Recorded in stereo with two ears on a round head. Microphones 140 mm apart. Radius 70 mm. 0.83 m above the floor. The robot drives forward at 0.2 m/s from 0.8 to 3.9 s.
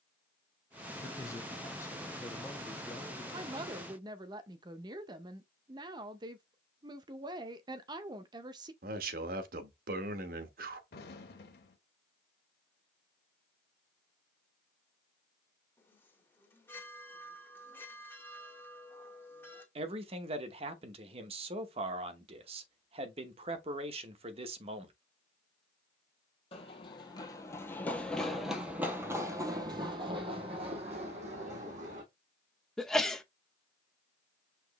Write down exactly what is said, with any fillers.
Is it possible that a mother would go? My mother would never let me go near them, and now they've moved away, and I won't ever see. I shall have to burn and then. Everything that had happened to him so far on Dis had been preparation for this moment.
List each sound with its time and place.
1.0 s a man speaking: 25° left (ahead or behind), 0.7 m; by 3.2 s 15° left (ahead or behind), 1.0 m
3.3 s a woman speaking: 25° right (ahead or behind), 0.6 m
8.8 s a man speaking: 60° right (ahead or behind), 1.0 m
10.9 s an explosion: 70° left (ahead or behind), 1.2 m
15.8 s a chime: 15° left (ahead or behind), 1.7 m
19.8 s a man speaking: 40° right (ahead or behind), 0.8 m
26.5 s running footsteps: 40° left (ahead or behind), 1.5 m; by 32.0 s 50° right (ahead or behind), 2.5 m
32.8 s a sneeze: 5° left (ahead or behind), 0.7 m